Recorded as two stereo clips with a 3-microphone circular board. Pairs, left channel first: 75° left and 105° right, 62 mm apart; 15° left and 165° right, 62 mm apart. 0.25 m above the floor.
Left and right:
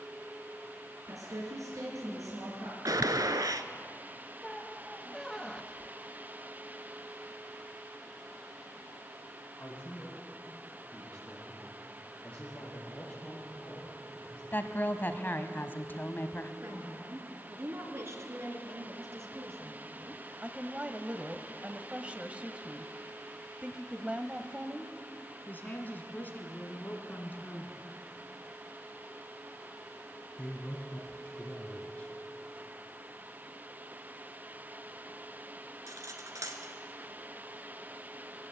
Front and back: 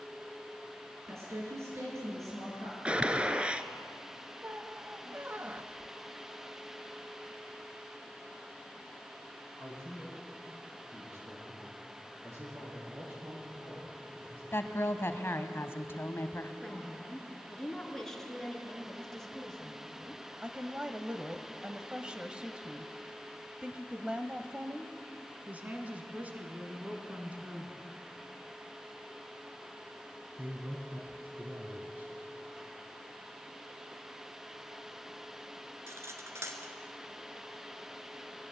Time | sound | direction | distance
1.1 | a woman speaking | 125° right | 4.5 m
2.9 | a gunshot | 95° right | 0.8 m
4.4 | a squeak | 155° left | 0.6 m
9.6 | a man speaking | 150° left | 8.5 m
14.5 | a woman speaking | 35° left | 1.3 m
16.6 | a woman speaking | 65° right | 3.5 m
20.4 | a woman speaking | 120° right | 1.0 m
25.5 | a woman speaking | 130° left | 2.5 m
30.4 | a man speaking | 140° left | 1.6 m
35.9 | cutlery clinking | 125° right | 1.9 m